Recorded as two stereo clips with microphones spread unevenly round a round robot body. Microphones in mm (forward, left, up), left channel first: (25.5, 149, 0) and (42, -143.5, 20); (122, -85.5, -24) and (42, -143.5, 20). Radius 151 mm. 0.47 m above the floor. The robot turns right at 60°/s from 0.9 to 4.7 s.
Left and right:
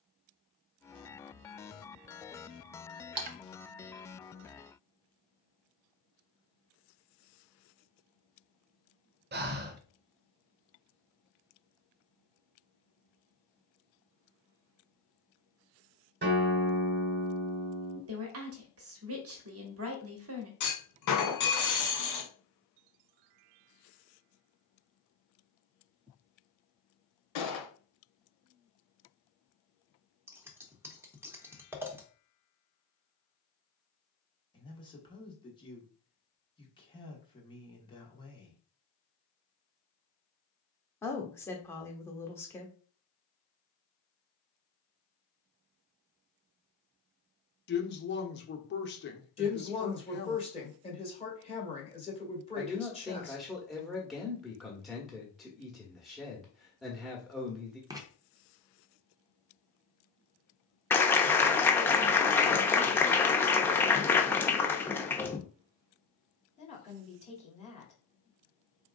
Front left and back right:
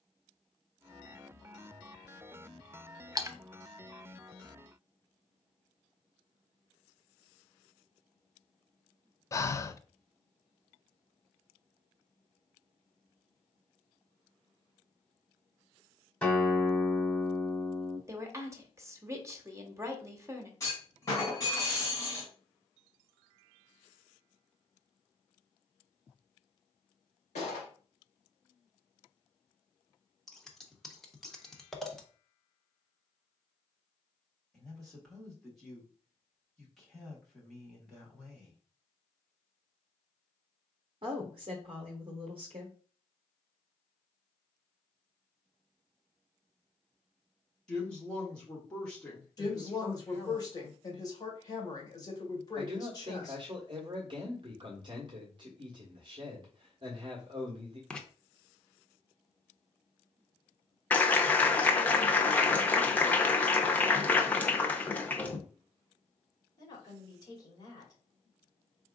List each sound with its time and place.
3.1 s a splash: 90° right, 0.8 m; by 3.4 s 75° right, 0.8 m
9.3 s breathing: 30° right, 0.6 m
16.2 s a guitar: 30° right, 1.4 m
18.1 s a woman speaking: 65° right, 1.1 m
20.6 s a clunk: 80° left, 1.6 m
27.4 s a gunshot: 65° left, 1.6 m
30.3 s scissors: 5° right, 0.9 m
34.5 s a man speaking: 50° left, 1.3 m
41.0 s a woman speaking: 165° left, 0.9 m
47.7 s a woman speaking: 80° left, 0.9 m
49.4 s a woman speaking: 25° left, 2 m
52.5 s a man speaking: 175° left, 1.0 m
57.9 s writing: 10° right, 0.7 m
60.9 s a clap: 20° left, 0.6 m
66.6 s a woman speaking: 30° left, 1.9 m